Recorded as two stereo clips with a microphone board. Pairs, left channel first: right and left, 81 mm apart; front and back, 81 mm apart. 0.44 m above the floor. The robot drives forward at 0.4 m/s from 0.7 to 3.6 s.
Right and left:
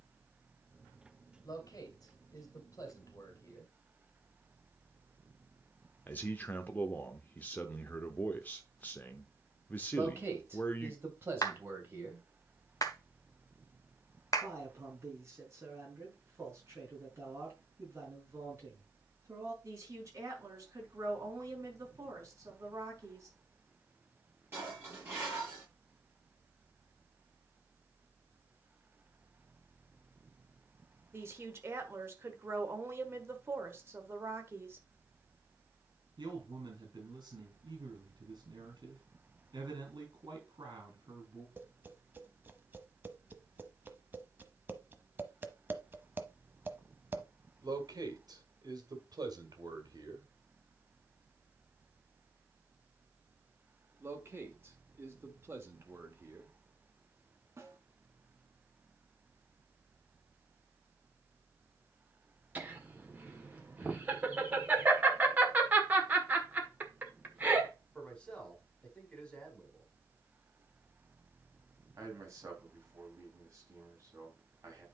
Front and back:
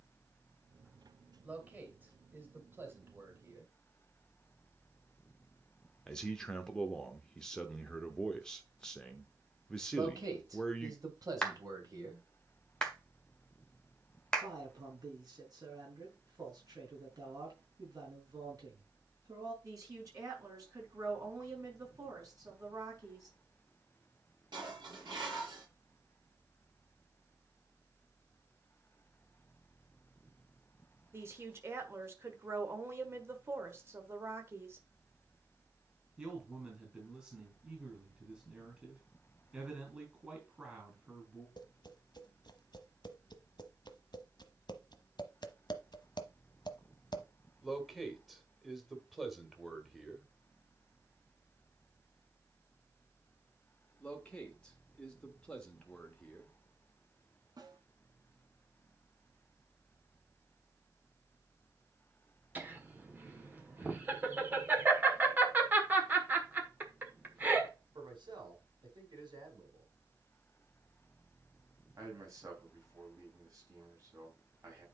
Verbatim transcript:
Locate is the pleasant word here. As he trampled along, he suddenly heard a voice saying, Vasily, Locate where are you? Is the pleasant word here. Fie upon thee, said Sir Andred, false traitor that thou art, with thine vaunting. For aught these huge antlers could grow only amid the forests of the Rockies. These huge antlers could grow only amid the forests of the Rockies. The old woman had been listening eagerly to this narrative, evidently quite proud of her wolf. Locate is the pleasant word here. Locate is the pleasant word here. For myself, I think it is admirable. I had my supper before leaving the steamer, so I have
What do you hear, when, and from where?
1.4 s a man speaking: 110° right, 2.5 m; by 3.7 s 125° right, 3 m
6.1 s a man speaking: 70° right, 0.8 m
9.9 s a man speaking: 150° left, 2.5 m
11.4 s a clap: 80° right, 1.5 m
14.4 s a man speaking: 145° left, 4 m
19.6 s a woman speaking: 140° left, 4.5 m
24.5 s dishes clattering: 150° left, 6 m
31.1 s a woman speaking: 135° left, 1.6 m
36.2 s a man speaking: 110° left, 3 m
41.6 s tapping: 25° left, 1.0 m
47.6 s a man speaking: 90° left, 2.0 m
54.0 s a man speaking: 65° left, 1.6 m
57.6 s a snare drum: 145° left, 1.5 m
62.5 s laughter: 135° left, 1.5 m
68.0 s a man speaking: 165° right, 3 m
72.0 s a man speaking: 135° left, 3.5 m